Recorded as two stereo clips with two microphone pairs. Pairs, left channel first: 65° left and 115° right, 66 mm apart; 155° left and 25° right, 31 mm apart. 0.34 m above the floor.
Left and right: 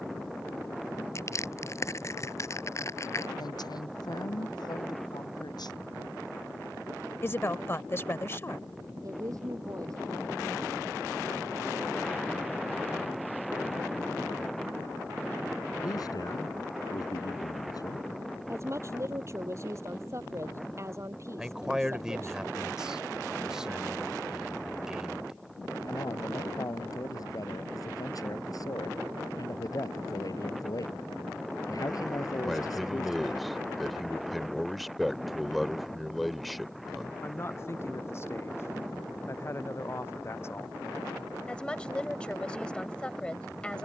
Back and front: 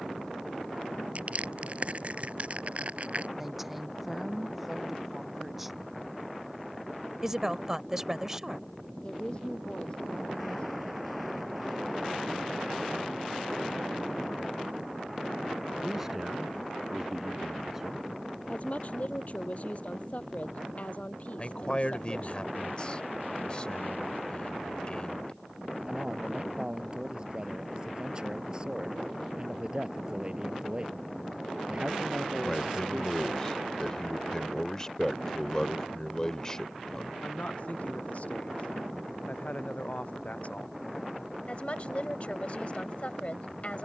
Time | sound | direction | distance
1.1 | crushing | 20° left | ?
3.4 | a woman speaking | 60° left | ?
7.2 | a woman speaking | 40° left | ?
9.0 | a woman speaking | 145° right | ?
15.8 | a man speaking | 55° left | ?
18.5 | a woman speaking | 160° right | ?
21.4 | a man speaking | 175° left | ?
25.9 | a man speaking | 40° left | ?
32.4 | a man speaking | 155° left | ?
37.2 | a man speaking | 115° left | ?
41.5 | a woman speaking | 135° left | ?